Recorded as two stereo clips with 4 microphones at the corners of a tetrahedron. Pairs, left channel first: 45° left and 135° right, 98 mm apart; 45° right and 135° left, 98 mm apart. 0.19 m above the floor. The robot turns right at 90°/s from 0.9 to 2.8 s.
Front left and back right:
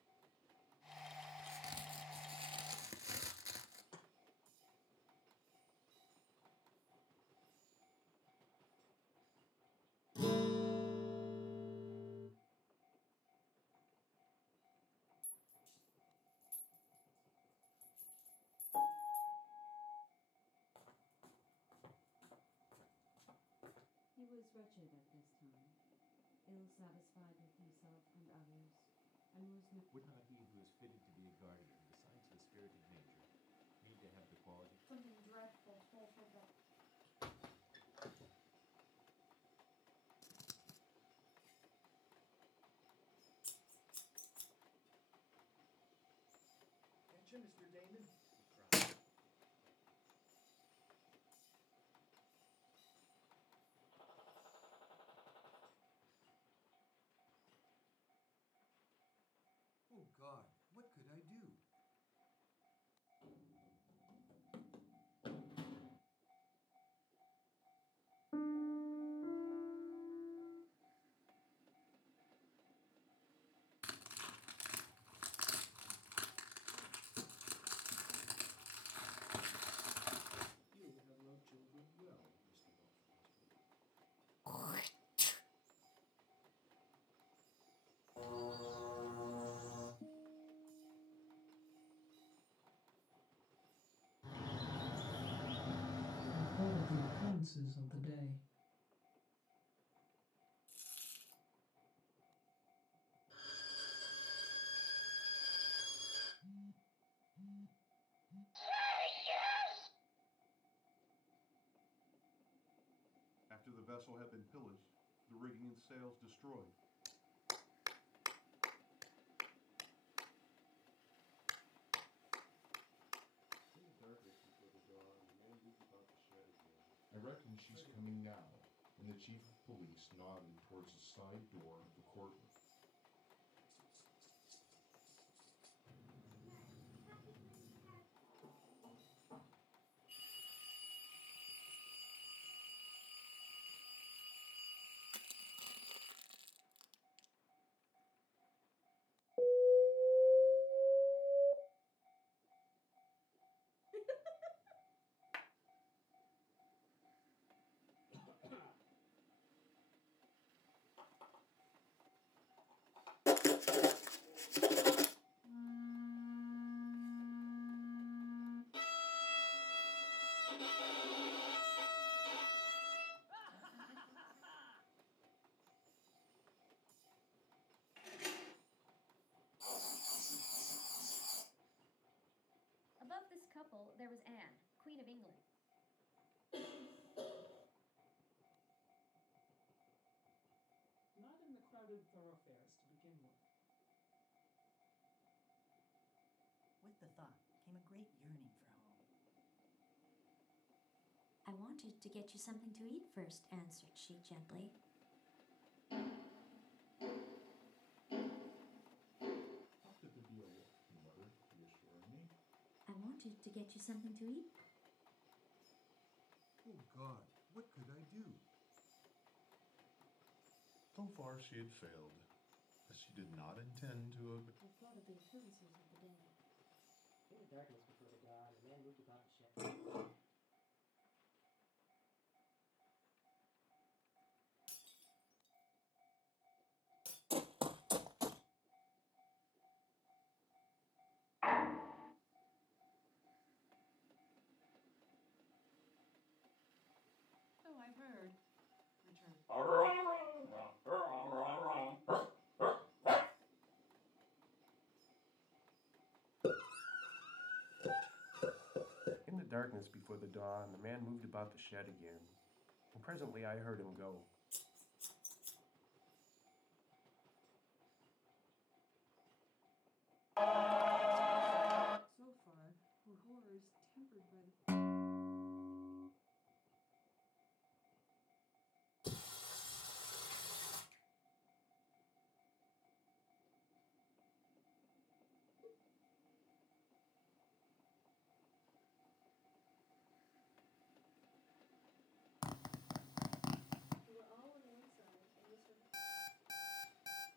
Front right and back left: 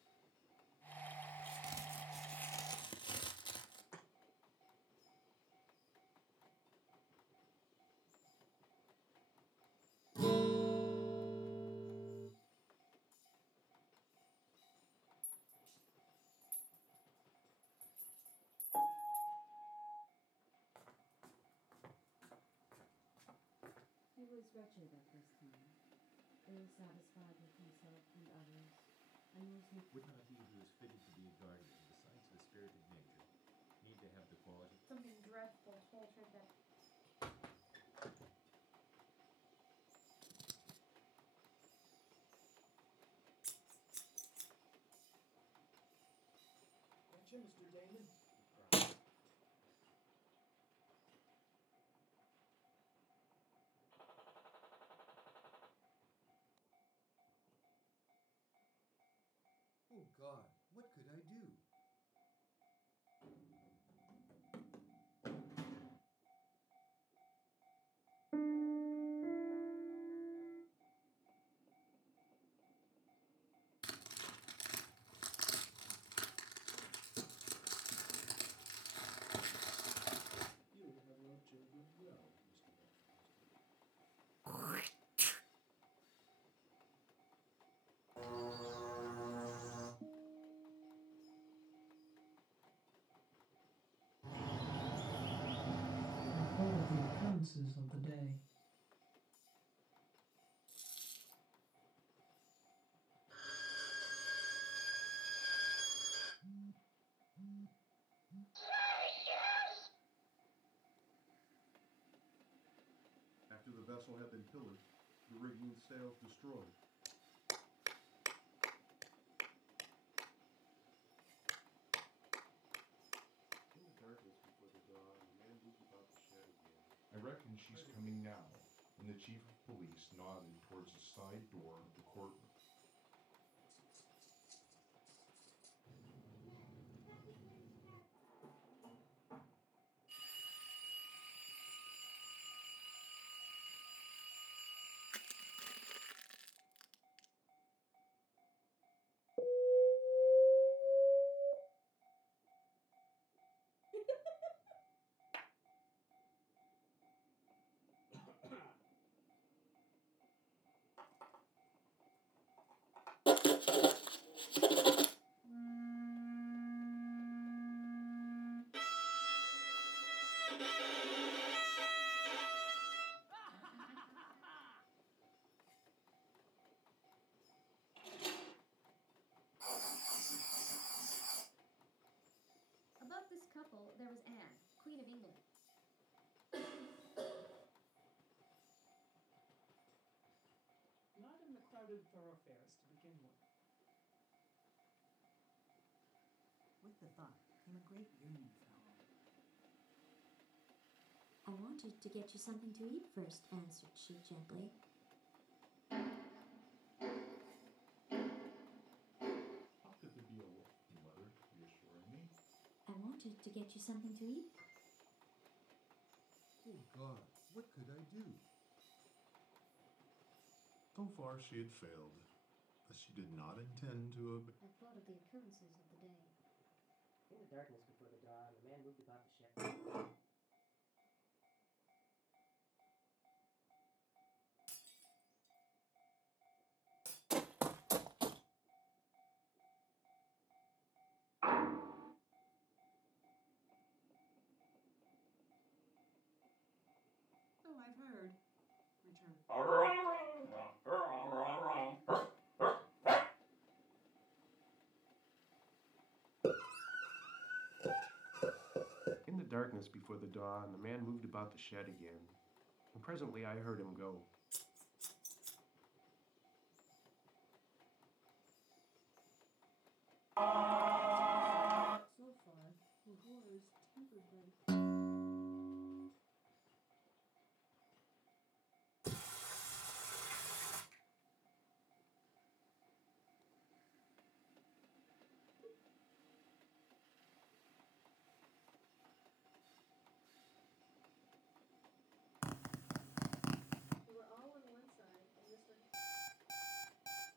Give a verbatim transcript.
He was wretched at this time, ill satisfied with himself and others, and was Would not he who is fitted to be a guardian of the science of the spirit of nature need to have the quality? Something dreadful told her that Catch him, Mister Damon, he cried. Oh God, what could I do? You have loved children well, Mister Buffett. The occurrences of the day. After the vessel had been pillaged, the rigging and sails destroyed, I reckon she's coming now, and the chief of police nodded towards the side door of the courtroom. Above this couple, there was Anne, Queen of England. Not in the crowded thoroughfares to begin with. With the thought came a great yearning for home. I wanted to get you something to eat first, answered she gently. How could there be a wolf, Mother, reassuring me? I wanted to get you something to eat. Oh God, what could I do? So far she had failed, but she did not intend to obey. I thought of the occurrences of the day. In the darkness before the dawn, the man moved about the ship. Oh, I've heard. Return. In the darkness before the dawn, the man moved about the shed again, and presently I heard him go. So far, her horrors tempered by the...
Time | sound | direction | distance
1.4 | a crack | 150° left | 1.1 m
3.9 | chopping | 20° left | 5.5 m
10.2 | a guitar | 5° left | 3 m
15.2 | a rattle | 30° left | 4.5 m
18.7 | a piano | 40° left | 2.0 m
20.8 | footsteps | 50° left | 4 m
24.2 | a woman speaking | straight ahead | 2.5 m
29.9 | a man speaking | 90° right | 2 m
34.9 | a woman speaking | 65° left | 2.5 m
37.2 | a squeak | straight ahead | 1.7 m
40.2 | scissors | 100° left | 0.5 m
43.4 | scissors | 50° left | 3 m
47.1 | a man speaking | 55° right | 3 m
48.7 | a gunshot | 45° right | 0.7 m
53.9 | a gunshot | 25° left | 4 m
59.9 | a man speaking | 15° right | 2.5 m
63.2 | running footsteps | 20° left | 3.5 m
68.3 | a piano | 15° left | 1.3 m
73.8 | tearing paper | 70° right | 1.9 m
80.7 | a man speaking | 40° right | 2.5 m
84.5 | throat clearing | 65° left | 0.5 m
88.2 | a bird | 20° left | 3 m
90.0 | a guitar | 60° left | 1.4 m
94.2 | a bird | straight ahead | 1.9 m
96.3 | a woman speaking | 15° right | 4 m
100.7 | a dropped coin | 20° right | 1.1 m
103.3 | a violin | 40° left | 5 m
106.4 | a phone buzzing | 35° right | 1.4 m
108.5 | a scream | 50° right | 2 m
113.5 | a man speaking | 150° left | 1.6 m
117.0 | a clap | straight behind | 1.5 m
123.7 | a man speaking | 55° left | 4.5 m
127.1 | a man speaking | 60° left | 3.5 m
133.7 | a dropped coin | 20° left | 7 m
135.9 | a child speaking | 65° right | 2.5 m
138.1 | a drawer | 5° left | 5 m
140.1 | a phone ringing | 55° left | 3.5 m
145.1 | crushing | 120° right | 0.6 m
149.4 | an alarm | 70° right | 1.6 m
153.9 | a giggle | 55° right | 3.5 m
155.3 | a clap | 45° right | 3 m
158.1 | a cough | 15° left | 4 m
161.0 | a running tap | 15° left | 3.5 m
163.3 | writing | 15° right | 0.8 m
165.4 | a flute | 10° left | 1.2 m
168.7 | a violin | 40° left | 2.5 m
173.3 | laughter | 165° right | 1.3 m
178.0 | a door slam | 50° right | 3 m
179.6 | writing | 30° left | 4.5 m
183.0 | a woman speaking | 65° right | 1.8 m
186.5 | a cough | 45° left | 5 m
191.2 | a woman speaking | 45° left | 4.5 m
196.8 | a man speaking | 135° left | 1.4 m
201.4 | a woman speaking | 135° left | 1.3 m
205.9 | ticking | 25° left | 4.5 m
209.8 | a man speaking | 60° left | 4 m
212.9 | a woman speaking | 20° right | 3 m
214.6 | a piano | 45° left | 5 m
216.7 | a man speaking | 80° right | 2.5 m
220.9 | a man speaking | 5° right | 1.4 m
224.6 | a woman speaking | 30° left | 4 m
227.3 | a man speaking | 20° left | 4.5 m
229.6 | dishes clattering | 35° left | 5.5 m
234.7 | breaking glass | 20° left | 3 m
237.3 | running footsteps | 140° right | 0.8 m
241.4 | a clunk | 130° left | 0.8 m
247.6 | a woman speaking | 155° left | 2.0 m
249.5 | a dog barking | 15° left | 3.5 m
256.4 | a scream | 10° left | 4 m
259.3 | a man speaking | 110° right | 1.1 m
264.5 | scissors | 35° left | 4.5 m
270.4 | singing | 125° left | 1.0 m
272.1 | a woman speaking | 30° right | 2.5 m
274.7 | a guitar | 70° right | 0.5 m
279.0 | singing | 20° left | 7 m
280.9 | a finger snap | 50° left | 6.5 m
285.6 | a cowbell | 40° left | 5 m
292.4 | a zipper | 15° left | 0.7 m
294.1 | a woman speaking | 5° left | 5 m
295.9 | an alarm clock | 90° right | 1.8 m